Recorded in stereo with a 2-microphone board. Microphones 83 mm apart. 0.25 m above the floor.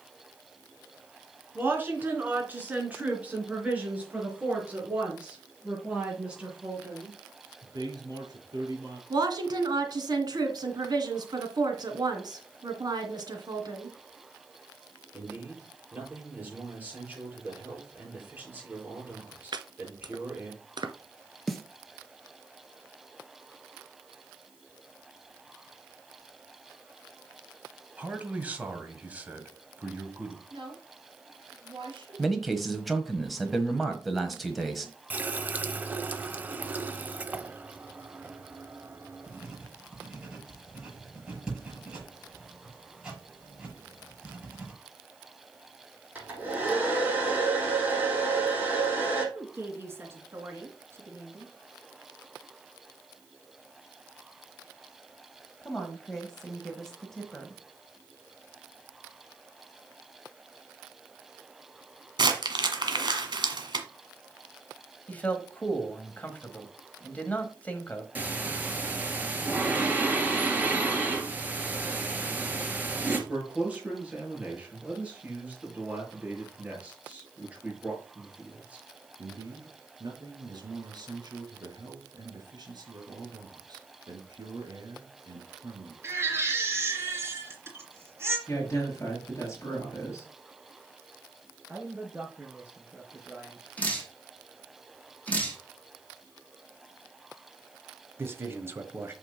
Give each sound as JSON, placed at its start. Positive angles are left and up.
{"t": 1.6, "sound": "a woman speaking", "side_deg": -25, "distance_m": 3.5}
{"t": 7.6, "sound": "a man speaking", "side_deg": -55, "distance_m": 4.0}
{"t": 9.1, "sound": "a woman speaking", "side_deg": -50, "distance_m": 2.0}
{"t": 15.1, "sound": "a man speaking", "side_deg": -20, "distance_m": 7.0}
{"t": 19.5, "sound": "chopping", "side_deg": -60, "distance_m": 0.9}
{"t": 21.5, "sound": "a snare drum", "side_deg": 0, "distance_m": 1.1}
{"t": 28.0, "sound": "a man speaking", "side_deg": -15, "distance_m": 1.8}
{"t": 30.5, "sound": "a woman speaking", "side_deg": -75, "distance_m": 5.5}
{"t": 32.2, "sound": "a man speaking", "side_deg": 0, "distance_m": 1.2}
{"t": 35.1, "sound": "a running tap", "side_deg": -20, "distance_m": 0.7}
{"t": 39.3, "sound": "writing", "side_deg": -10, "distance_m": 6.0}
{"t": 46.1, "sound": "a hair dryer", "side_deg": -20, "distance_m": 6.5}
{"t": 49.4, "sound": "a woman speaking", "side_deg": -30, "distance_m": 2.5}
{"t": 55.6, "sound": "a woman speaking", "side_deg": 5, "distance_m": 1.6}
{"t": 62.2, "sound": "crumpling", "side_deg": -60, "distance_m": 1.6}
{"t": 65.1, "sound": "a man speaking", "side_deg": 20, "distance_m": 1.7}
{"t": 68.2, "sound": "breathing", "side_deg": -20, "distance_m": 2.0}
{"t": 73.3, "sound": "a man speaking", "side_deg": -15, "distance_m": 6.0}
{"t": 79.2, "sound": "a man speaking", "side_deg": -55, "distance_m": 3.0}
{"t": 86.0, "sound": "a baby crying", "side_deg": -30, "distance_m": 2.5}
{"t": 88.5, "sound": "a woman speaking", "side_deg": 30, "distance_m": 5.0}
{"t": 91.7, "sound": "a man speaking", "side_deg": -20, "distance_m": 5.5}
{"t": 93.8, "sound": "dripping", "side_deg": 20, "distance_m": 4.5}
{"t": 98.2, "sound": "a man speaking", "side_deg": -25, "distance_m": 1.2}